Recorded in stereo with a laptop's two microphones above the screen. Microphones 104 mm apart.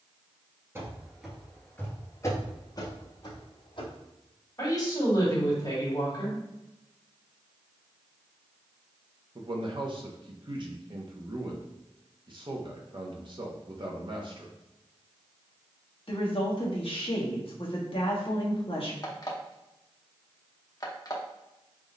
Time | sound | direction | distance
0.8 | running footsteps | 25° right (ahead or behind) | 0.9 m
4.6 | a woman speaking | 35° left (ahead or behind) | 2 m
9.3 | a man speaking | 50° right (ahead or behind) | 0.9 m
16.1 | a woman speaking | 60° left (ahead or behind) | 1.1 m
19.0 | an alarm clock | 35° left (ahead or behind) | 0.8 m